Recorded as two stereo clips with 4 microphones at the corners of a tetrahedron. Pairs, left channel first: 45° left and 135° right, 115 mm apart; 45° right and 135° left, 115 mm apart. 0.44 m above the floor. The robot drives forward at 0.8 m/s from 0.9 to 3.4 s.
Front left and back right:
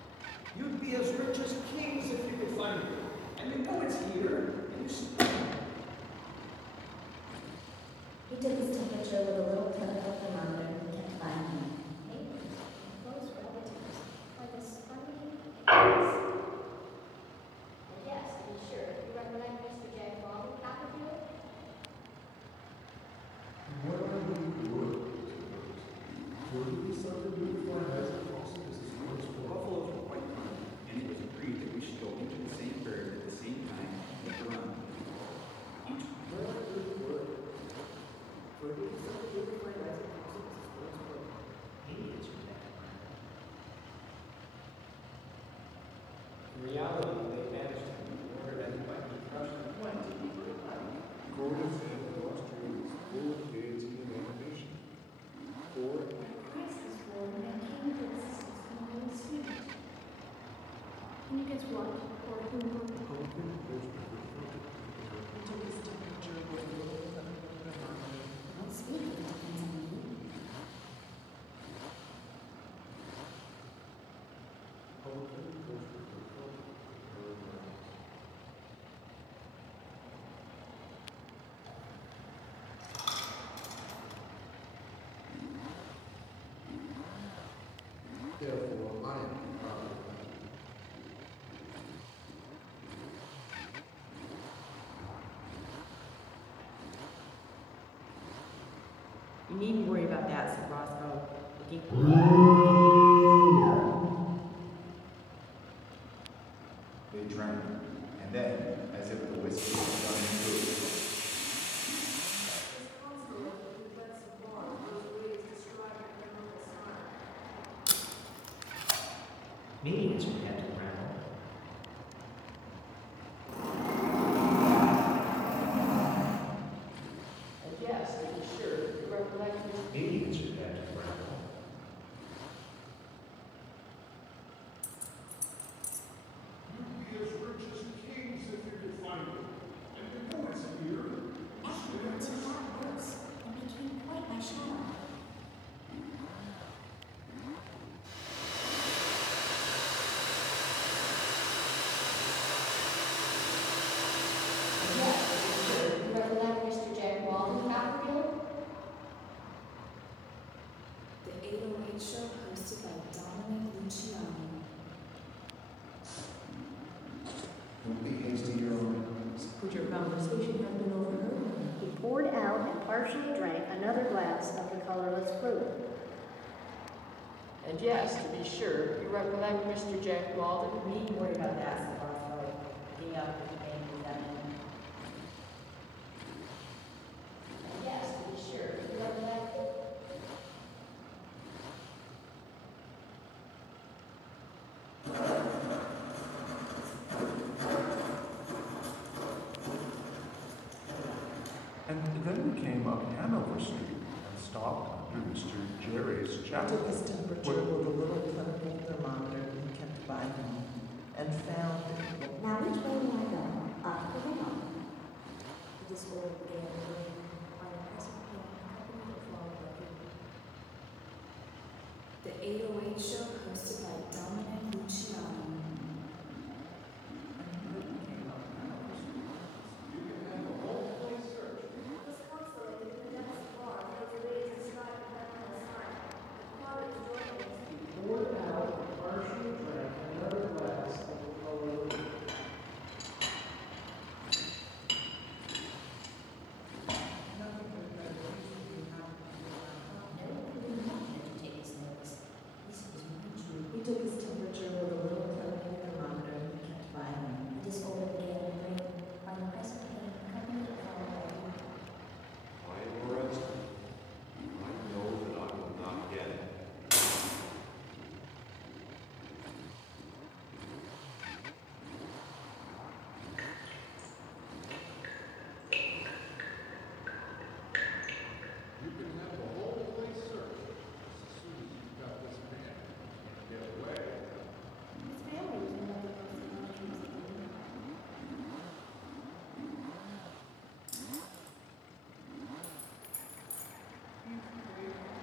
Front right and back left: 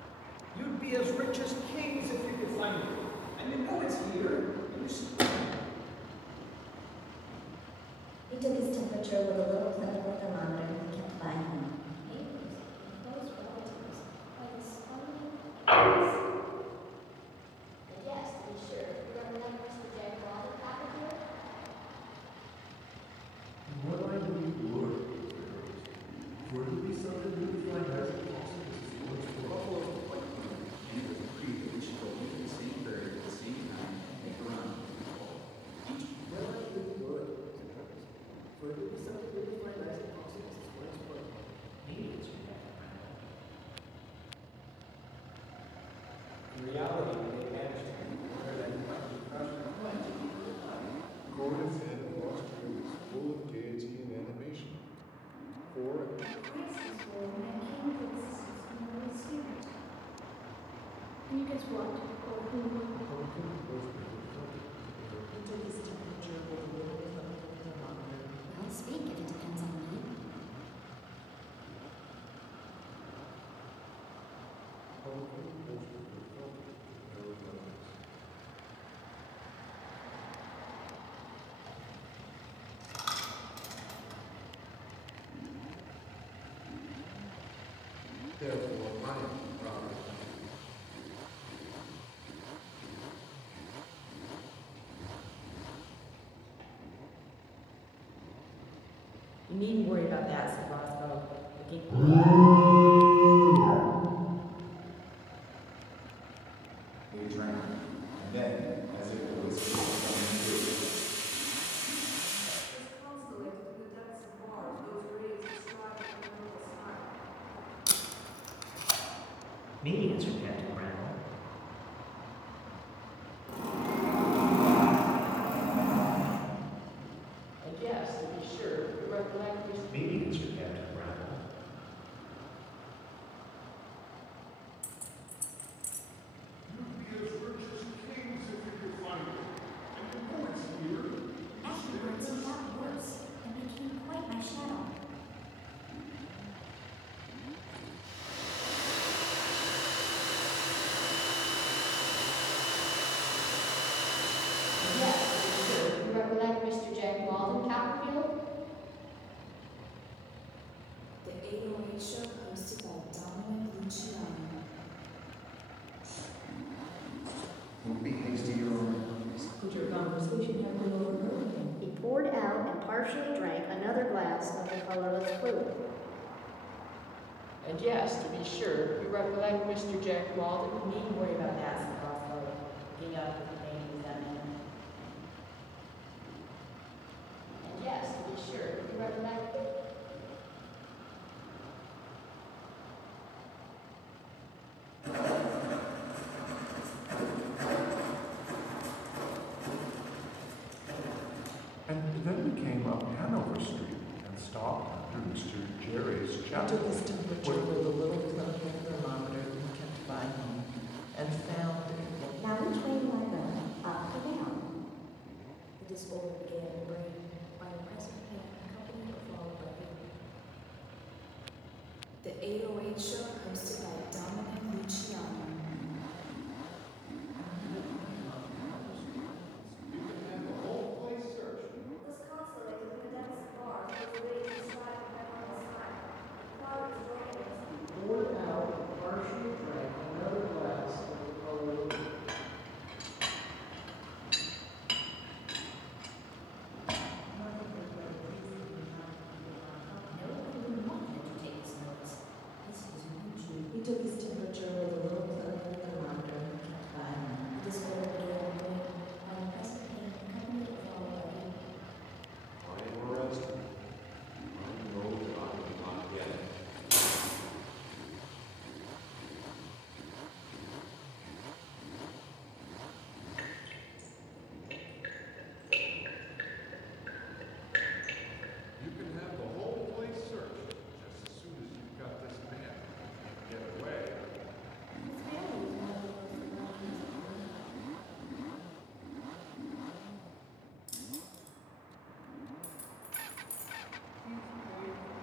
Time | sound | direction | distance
0.5 | a man speaking | 100° right | 0.8 m
5.2 | a gunshot | 100° left | 0.6 m
8.3 | a woman speaking | 125° right | 1.1 m
12.0 | a woman speaking | 140° left | 2.0 m
15.7 | a clunk | 75° right | 0.5 m
17.9 | a woman speaking | 115° left | 1.5 m
23.7 | a man speaking | 60° left | 2 m
29.4 | a man speaking | 160° left | 1.5 m
36.2 | a man speaking | 115° left | 1.3 m
41.8 | a man speaking | 115° right | 2.5 m
46.5 | a man speaking | 165° right | 2 m
49.7 | a woman speaking | 145° left | 1.5 m
51.2 | a man speaking | 160° right | 0.8 m
56.2 | a woman speaking | 155° right | 1.6 m
61.3 | a woman speaking | 90° left | 1.3 m
62.9 | a man speaking | 55° right | 1.0 m
65.3 | a woman speaking | 70° right | 0.8 m
68.5 | a woman speaking | 40° left | 0.9 m
74.9 | a man speaking | 110° left | 1.3 m
81.7 | a dropped coin | 45° left | 0.9 m
88.4 | a man speaking | 40° left | 1.3 m
94.5 | running footsteps | 170° right | 2.5 m
99.5 | a woman speaking | 40° right | 0.8 m
101.9 | an alarm | 110° left | 1.5 m
107.1 | a man speaking | 145° left | 1.7 m
109.6 | frying | 85° left | 2 m
112.7 | a woman speaking | 115° right | 2.5 m
117.9 | tape being pulled | 95° right | 0.6 m
119.8 | a man speaking | 55° left | 1.4 m
123.5 | a zipper | 175° left | 2.5 m
127.6 | a woman speaking | 105° right | 0.9 m
129.9 | a man speaking | 55° left | 2 m
134.8 | keys jangling | 10° left | 0.5 m
136.7 | a man speaking | 120° right | 2 m
141.6 | a woman speaking | 65° left | 1.7 m
148.0 | a hair dryer | 175° right | 2.0 m
154.8 | a woman speaking | 130° right | 2.5 m
161.2 | a woman speaking | 135° left | 1.0 m
166.0 | footsteps | 135° left | 1.0 m
167.8 | a man speaking | 55° left | 1.9 m
169.6 | a woman speaking | 135° left | 1.4 m
171.8 | a woman speaking | 175° left | 0.8 m
177.6 | a woman speaking | 105° right | 0.8 m
180.8 | a woman speaking | 120° right | 1.2 m
187.6 | a woman speaking | 125° right | 2.5 m
189.5 | a cowbell | 80° left | 2.0 m
195.0 | writing | 70° left | 2 m
201.9 | a man speaking | 85° right | 0.7 m
206.5 | a woman speaking | 45° left | 0.8 m
212.4 | a woman speaking | 95° left | 1.3 m
215.8 | a woman speaking | 15° left | 1.0 m
222.2 | a woman speaking | 170° right | 1.0 m
227.4 | a man speaking | 105° right | 1.1 m
229.9 | a man speaking | 140° left | 1.9 m
232.0 | a woman speaking | 170° left | 1.6 m
237.7 | a woman speaking | 140° right | 3 m
241.9 | a clink | 60° left | 0.8 m
247.3 | a woman speaking | 160° left | 2.5 m
250.1 | a woman speaking | 120° right | 1.9 m
253.7 | a woman speaking | 155° left | 1.5 m
257.6 | a woman speaking | 130° left | 2.5 m
262.5 | a man speaking | 145° left | 1.7 m
266.9 | dishes clattering | 140° left | 1.4 m
273.4 | dripping | 175° right | 1.4 m
278.8 | a man speaking | 45° left | 1.3 m
285.1 | a woman speaking | 175° right | 1.1 m
290.9 | keys jangling | 95° right | 1.2 m
292.6 | keys jangling | 55° left | 1.3 m
294.2 | a man speaking | 90° left | 1.2 m